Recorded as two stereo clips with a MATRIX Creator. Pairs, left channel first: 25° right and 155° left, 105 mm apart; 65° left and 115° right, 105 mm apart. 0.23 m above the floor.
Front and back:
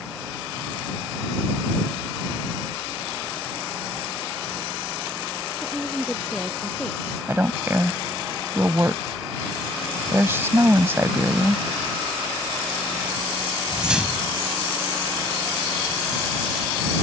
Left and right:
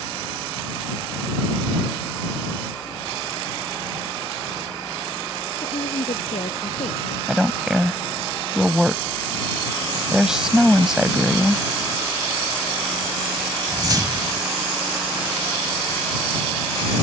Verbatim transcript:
But Megan did say I can fish. I don't care. We'll work. There's snow in Siberia.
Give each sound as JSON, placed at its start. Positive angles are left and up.
{"t": 5.6, "sound": "a woman speaking", "azimuth_deg": 70}
{"t": 7.3, "sound": "a woman speaking", "azimuth_deg": 170}
{"t": 13.7, "sound": "a whoosh", "azimuth_deg": -125}